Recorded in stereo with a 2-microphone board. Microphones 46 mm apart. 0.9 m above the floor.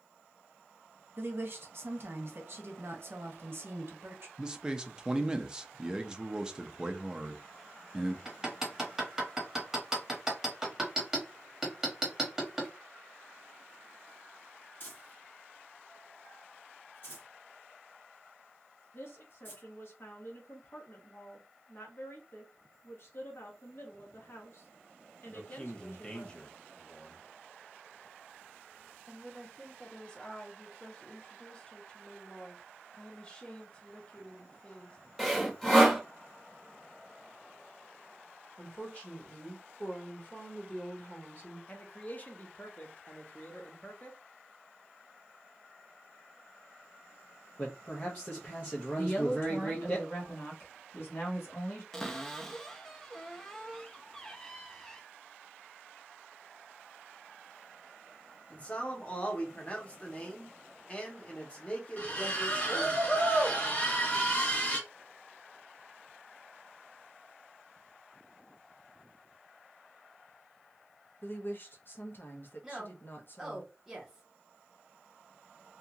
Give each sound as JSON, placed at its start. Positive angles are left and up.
{"t": 1.2, "sound": "a woman speaking", "side_deg": -55, "distance_m": 0.8}
{"t": 4.4, "sound": "a man speaking", "side_deg": -15, "distance_m": 0.5}
{"t": 8.2, "sound": "hammering", "side_deg": -5, "distance_m": 1.1}
{"t": 14.8, "sound": "crumpling", "side_deg": 45, "distance_m": 1.5}
{"t": 18.9, "sound": "a woman speaking", "side_deg": 60, "distance_m": 1.1}
{"t": 25.3, "sound": "a man speaking", "side_deg": 20, "distance_m": 0.6}
{"t": 29.1, "sound": "a woman speaking", "side_deg": 20, "distance_m": 1.1}
{"t": 35.2, "sound": "sawing", "side_deg": 0, "distance_m": 0.9}
{"t": 38.6, "sound": "a woman speaking", "side_deg": 40, "distance_m": 1.8}
{"t": 41.7, "sound": "a man speaking", "side_deg": 35, "distance_m": 0.7}
{"t": 47.6, "sound": "a man speaking", "side_deg": 40, "distance_m": 0.8}
{"t": 49.0, "sound": "a woman speaking", "side_deg": 60, "distance_m": 1.6}
{"t": 51.9, "sound": "a cupboard door", "side_deg": 10, "distance_m": 0.5}
{"t": 58.5, "sound": "a man speaking", "side_deg": 25, "distance_m": 0.9}
{"t": 62.0, "sound": "a splash", "side_deg": 35, "distance_m": 1.0}
{"t": 71.2, "sound": "a woman speaking", "side_deg": 50, "distance_m": 0.8}
{"t": 72.6, "sound": "a woman speaking", "side_deg": -10, "distance_m": 0.9}